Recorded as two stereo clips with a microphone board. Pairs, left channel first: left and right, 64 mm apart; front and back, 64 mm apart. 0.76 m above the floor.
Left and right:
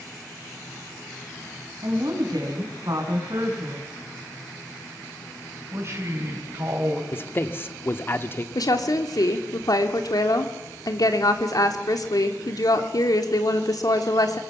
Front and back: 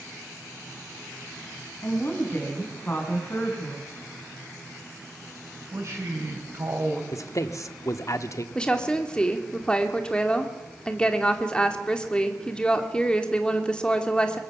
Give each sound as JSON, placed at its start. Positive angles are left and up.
{"t": 1.8, "sound": "a woman speaking", "azimuth_deg": -60, "distance_m": 5.5}
{"t": 5.7, "sound": "a man speaking", "azimuth_deg": -135, "distance_m": 4.0}
{"t": 7.1, "sound": "a man speaking", "azimuth_deg": 35, "distance_m": 1.3}
{"t": 8.6, "sound": "a woman speaking", "azimuth_deg": 75, "distance_m": 2.5}